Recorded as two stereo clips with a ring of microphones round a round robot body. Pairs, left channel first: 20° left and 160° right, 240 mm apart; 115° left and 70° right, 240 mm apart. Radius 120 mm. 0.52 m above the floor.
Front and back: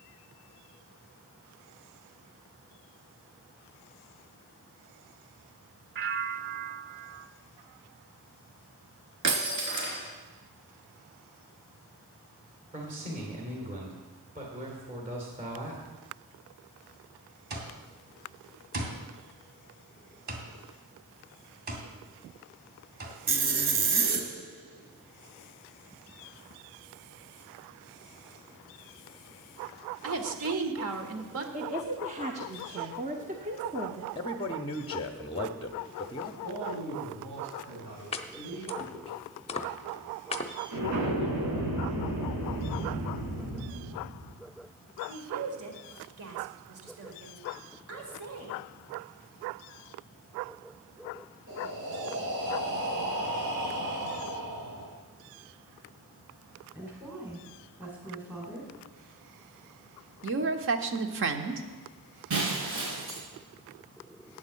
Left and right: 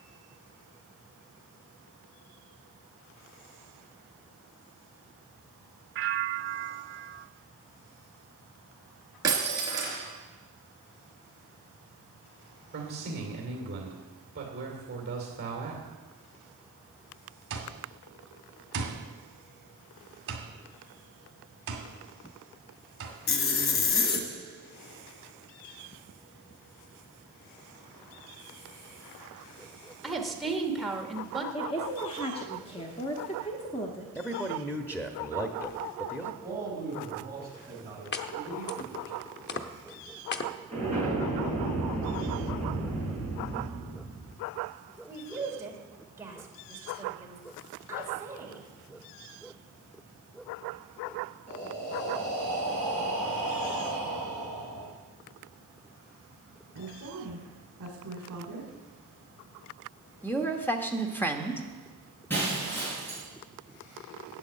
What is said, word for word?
From singing in England, but wherefore dost thou act? I have staying power in but it isn't the hatchet we care for, it's the principle of it. Everybody knew Jeff and liked him, but the odd Your affectionate friend,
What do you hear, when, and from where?
6.0 s a bell: 110° right, 0.6 m
9.2 s breaking glass: 145° right, 3.5 m
12.7 s a man speaking: 105° right, 2.5 m
17.5 s an alarm clock: 110° right, 2 m
23.3 s a zipper: 150° left, 1.4 m
30.0 s a woman speaking: 160° right, 1.5 m
31.5 s a woman speaking: 160° left, 0.9 m
34.1 s a man speaking: 50° left, 0.7 m
36.4 s a man speaking: 145° right, 4 m
38.1 s chopping: 80° left, 0.7 m
40.7 s an explosion: 165° right, 6.5 m
45.1 s a woman speaking: 145° right, 2.5 m
51.5 s breathing: 160° left, 5.5 m
56.8 s a woman speaking: 75° right, 2 m
60.2 s a woman speaking: 170° right, 1.1 m
62.3 s breaking glass: 165° right, 4.5 m